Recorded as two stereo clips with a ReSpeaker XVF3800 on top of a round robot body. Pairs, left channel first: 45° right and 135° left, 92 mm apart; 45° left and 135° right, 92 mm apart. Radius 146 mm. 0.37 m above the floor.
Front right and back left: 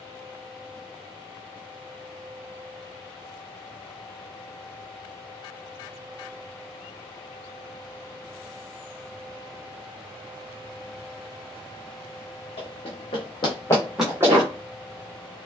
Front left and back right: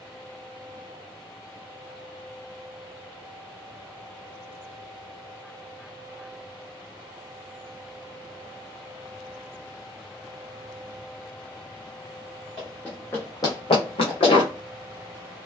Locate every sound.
12.6 s running footsteps: 35° right, 1.4 m; by 14.5 s 80° left, 0.9 m